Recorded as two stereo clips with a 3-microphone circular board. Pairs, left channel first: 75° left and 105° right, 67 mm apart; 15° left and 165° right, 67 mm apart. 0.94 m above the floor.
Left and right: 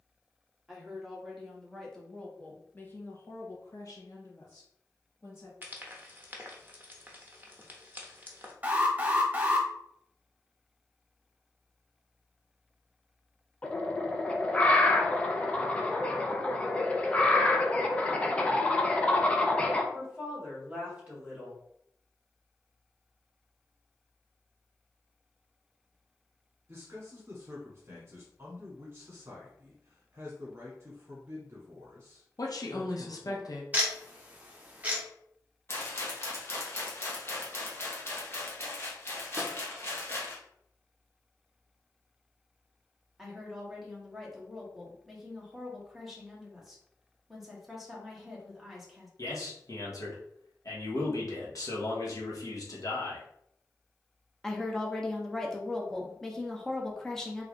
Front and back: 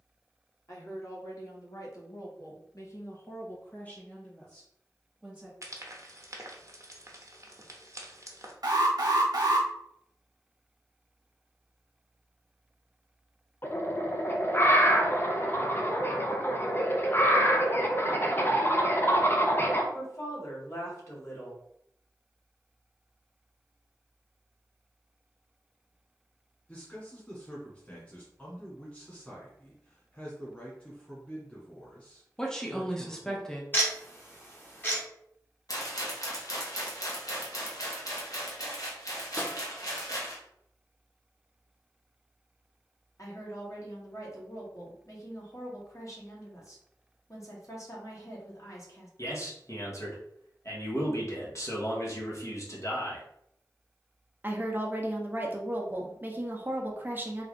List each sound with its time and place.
0.7 s a woman speaking: 20° right, 1.5 m; by 5.5 s 110° left, 1.4 m
5.6 s frying: 155° right, 0.7 m
8.6 s an alarm: 170° right, 1.1 m
13.6 s a bird: 15° left, 0.5 m
19.9 s a woman speaking: 30° right, 1.6 m
26.7 s a man speaking: 55° right, 1.5 m
32.4 s a woman speaking: 95° left, 0.7 m
33.7 s ticking: 40° right, 1.0 m
35.7 s a rattle: 25° left, 1.1 m
39.4 s a snare drum: 40° right, 0.9 m
43.2 s a woman speaking: 20° right, 1.3 m
49.2 s a man speaking: 50° left, 1.1 m
54.4 s a woman speaking: 155° left, 0.7 m